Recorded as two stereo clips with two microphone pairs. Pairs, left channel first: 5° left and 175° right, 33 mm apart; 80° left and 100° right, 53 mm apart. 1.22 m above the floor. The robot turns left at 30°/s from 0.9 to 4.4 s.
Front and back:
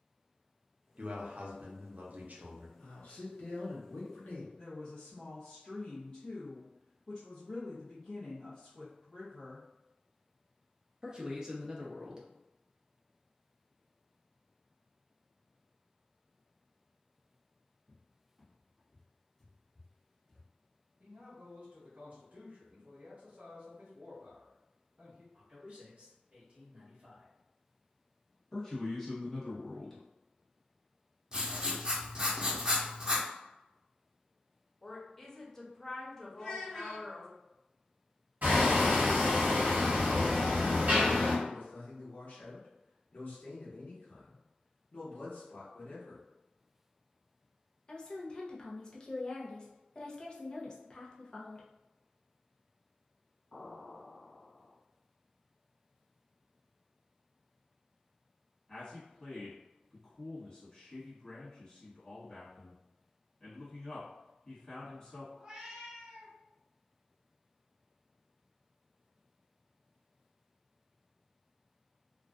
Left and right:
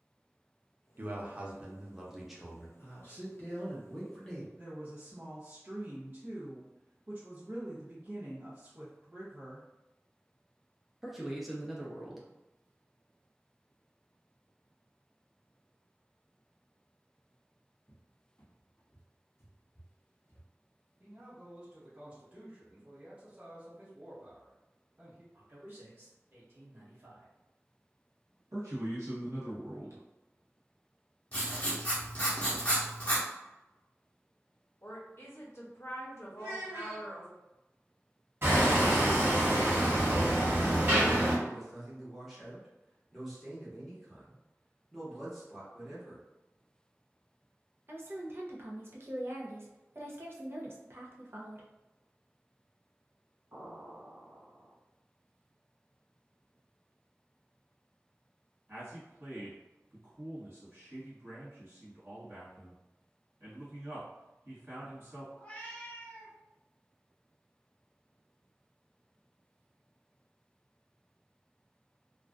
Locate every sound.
1.0 s a man speaking: 140° right, 0.6 m; by 2.7 s 165° left, 0.6 m
2.8 s a man speaking: 45° left, 1.1 m; by 4.5 s 5° right, 1.1 m
4.6 s a woman speaking: 55° right, 0.6 m
11.0 s a man speaking: 175° right, 0.5 m
17.9 s a cupboard door: 80° left, 0.5 m
21.0 s a man speaking: 155° right, 0.8 m
25.3 s a man speaking: 135° right, 1.2 m
28.5 s a man speaking: 75° right, 1.2 m
31.3 s writing: 130° left, 0.8 m
34.8 s a woman speaking: 80° left, 0.7 m
36.4 s a child speaking: 60° right, 1.4 m
38.4 s hammering: 140° right, 1.1 m
41.5 s a man speaking: 10° right, 1.0 m
47.9 s a woman speaking: 60° right, 0.6 m
53.5 s an explosion: 60° right, 1.5 m
58.7 s a man speaking: 55° right, 1.5 m
65.4 s a cat meowing: 125° left, 0.6 m